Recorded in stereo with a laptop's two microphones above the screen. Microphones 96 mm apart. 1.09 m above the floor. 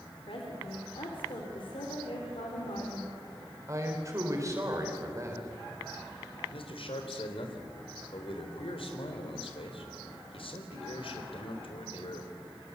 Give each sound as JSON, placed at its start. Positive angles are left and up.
{"t": 0.3, "sound": "a woman speaking", "side_deg": 70, "distance_m": 4.0}
{"t": 3.7, "sound": "a man speaking", "side_deg": -35, "distance_m": 4.0}
{"t": 6.5, "sound": "a man speaking", "side_deg": 70, "distance_m": 4.0}